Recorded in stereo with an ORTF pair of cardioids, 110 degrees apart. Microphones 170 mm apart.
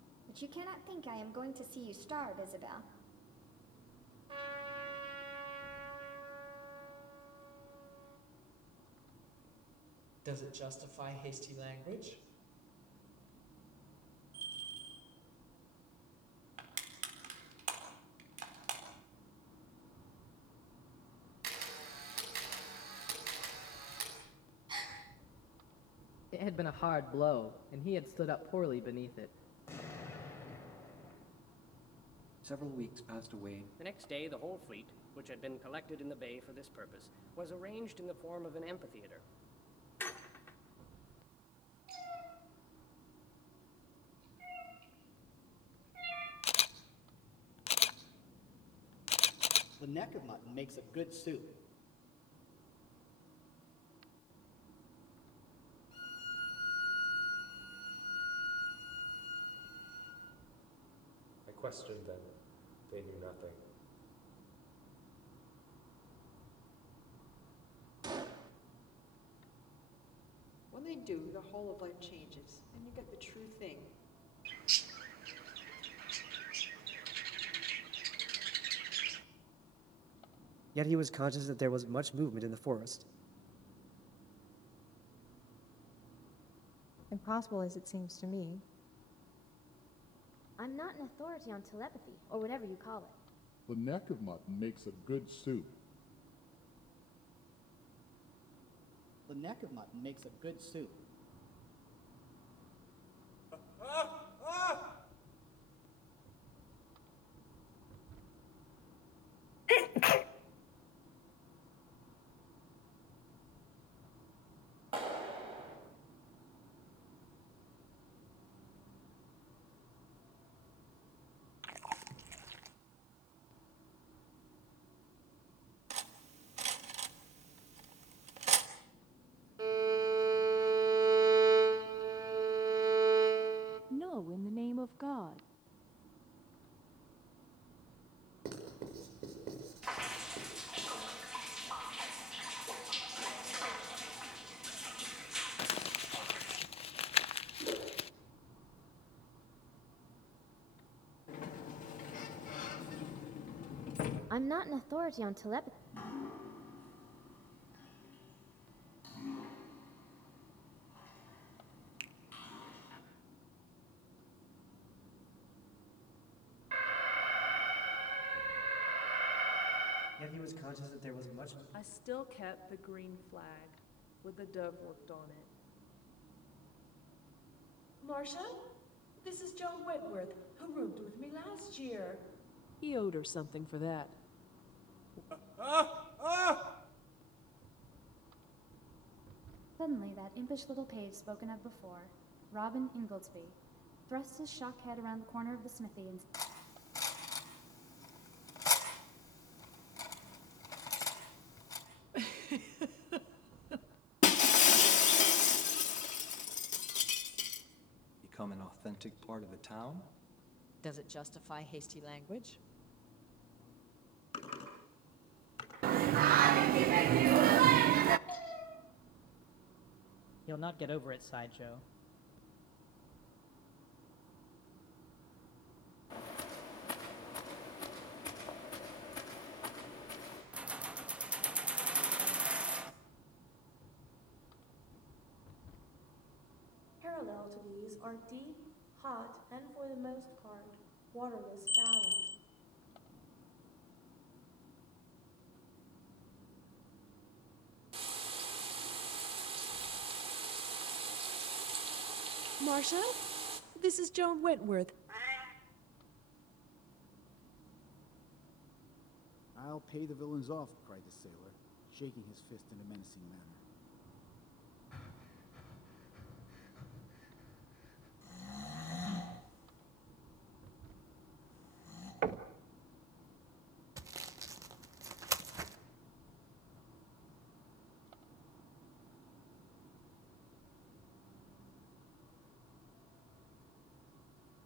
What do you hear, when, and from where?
0.3 s a woman speaking: 30° right, 3 m
4.3 s a trumpet: 30° right, 6.5 m
10.2 s a woman speaking: 50° right, 5.5 m
14.3 s a bell: 65° right, 9.5 m
16.6 s crushing: 50° right, 4.5 m
21.4 s a camera shutter: 65° right, 8 m
24.7 s a gasp: 30° right, 8.5 m
26.3 s a man speaking: 60° left, 1.0 m
29.7 s an explosion: 15° left, 5.5 m
32.4 s a man speaking: 10° right, 3 m
33.8 s a man speaking: straight ahead, 1.9 m
40.0 s a squeak: 15° left, 2 m
41.9 s a cat meowing: 65° right, 7 m
46.4 s a camera shutter: 40° left, 0.6 m
49.8 s a man speaking: 40° left, 3 m
55.9 s a violin: 30° left, 9 m
61.5 s a man speaking: 35° right, 5.5 m
68.0 s a gunshot: 25° right, 2 m
70.7 s a woman speaking: 35° left, 5 m
74.5 s a bird: 65° right, 0.9 m
80.8 s a man speaking: 20° right, 1.0 m
87.1 s a woman speaking: 20° left, 1.2 m
90.6 s a woman speaking: 20° left, 2.0 m
93.7 s a man speaking: 30° left, 1.0 m
99.3 s a man speaking: 30° right, 1.8 m
103.5 s a scream: 15° left, 4.5 m
109.7 s a sneeze: 65° left, 0.6 m
114.9 s a clap: 30° right, 8.5 m
121.6 s chewing: 15° right, 0.8 m
125.9 s cutlery clinking: 45° right, 1.4 m
129.6 s a violin: 20° right, 1.8 m
133.9 s a woman speaking: 5° right, 0.5 m
138.4 s writing: 70° right, 6 m
139.8 s dripping: 5° right, 2.5 m
145.6 s crumpling: 35° left, 0.5 m
147.6 s a whoosh: 15° right, 7.5 m
151.3 s a sliding door: 50° left, 2.5 m
154.3 s a woman speaking: 20° right, 1.1 m
155.8 s dripping: 10° left, 5.5 m
162.0 s a finger snap: 30° right, 1.1 m
166.7 s an alarm: 40° right, 8 m
170.2 s a man speaking: 20° left, 8 m
171.7 s a woman speaking: 70° left, 2 m
178.0 s a woman speaking: 5° left, 8.5 m
182.8 s a woman speaking: 30° left, 1.1 m
185.3 s a scream: 15° right, 3 m
189.8 s a woman speaking: 20° right, 2.5 m
196.3 s cutlery clinking: 20° left, 4.5 m
202.1 s a giggle: 55° right, 1.2 m
204.2 s breaking glass: 50° left, 1.8 m
208.2 s a man speaking: straight ahead, 2 m
210.8 s a woman speaking: 5° left, 1.1 m
214.3 s typing on a keyboard: 30° left, 8 m
215.8 s singing: 60° right, 0.8 m
218.3 s a cat meowing: 10° left, 8 m
220.5 s a man speaking: 25° left, 0.9 m
226.1 s footsteps: 25° left, 8.5 m
230.5 s keys jangling: 5° right, 1.3 m
237.0 s a woman speaking: 15° right, 6 m
241.7 s a bell: 15° left, 0.6 m
247.9 s frying: 35° right, 2.5 m
252.6 s a woman speaking: 55° right, 0.6 m
255.1 s a cat meowing: 15° right, 2 m
259.6 s a man speaking: 25° left, 0.7 m
264.9 s breathing: 5° left, 7.5 m
268.2 s snoring: 15° left, 8 m
272.2 s knocking: 50° right, 1.6 m
274.0 s sawing: 20° right, 1.2 m